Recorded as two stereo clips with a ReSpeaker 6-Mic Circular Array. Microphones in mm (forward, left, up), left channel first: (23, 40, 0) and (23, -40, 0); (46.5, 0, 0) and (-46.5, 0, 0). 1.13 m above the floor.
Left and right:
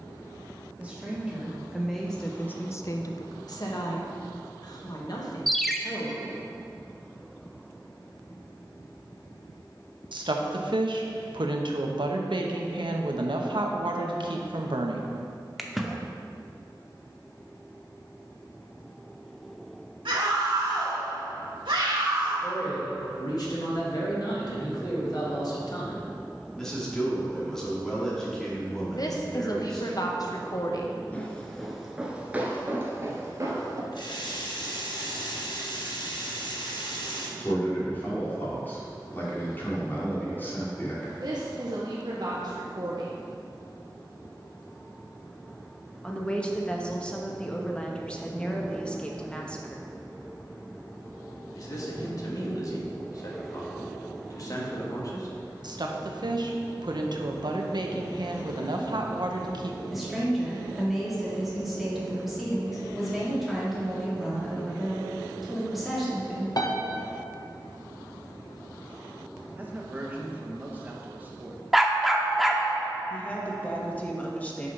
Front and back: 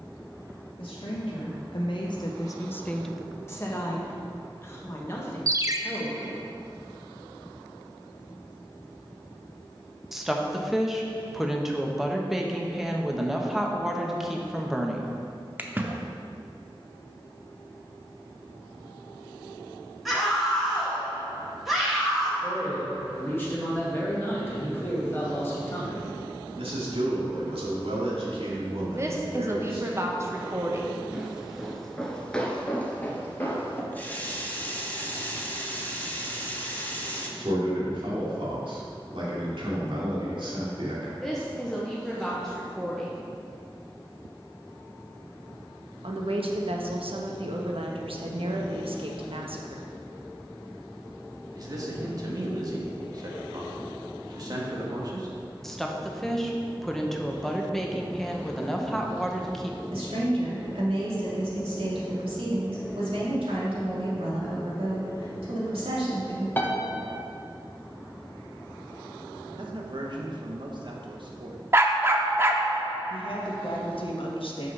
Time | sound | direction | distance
0.8 | a woman speaking | 15° right | 1.2 m
3.5 | a woman speaking | 60° left | 1.3 m
5.5 | a ringtone | straight behind | 0.5 m
10.1 | a woman speaking | 95° right | 0.9 m
15.6 | a splash | 175° right | 0.7 m
20.1 | a scream | 90° right | 1.2 m
22.4 | a man speaking | 65° left | 2.0 m
26.6 | a man speaking | 175° left | 2 m
29.0 | a woman speaking | 120° left | 1.0 m
31.1 | footsteps | 120° left | 1.1 m
33.9 | a running tap | 70° left | 1.0 m
37.4 | a man speaking | 155° left | 2.5 m
41.2 | a woman speaking | 85° right | 0.9 m
46.0 | a woman speaking | 170° left | 0.9 m
51.5 | a man speaking | 135° left | 1.5 m
55.6 | a woman speaking | 85° right | 0.8 m
59.9 | a woman speaking | 175° right | 2.5 m
66.6 | a piano | 65° left | 1.0 m
69.6 | a man speaking | 155° right | 1.1 m
71.7 | a dog barking | 170° right | 0.7 m
73.1 | a woman speaking | 20° left | 1.1 m